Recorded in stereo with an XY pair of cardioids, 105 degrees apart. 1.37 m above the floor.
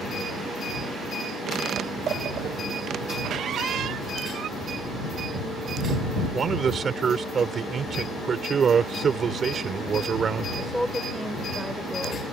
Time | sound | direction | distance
1.5 | a squeak | 65° right | ?
6.3 | a man speaking | 45° right | ?
10.6 | a woman speaking | 5° left | ?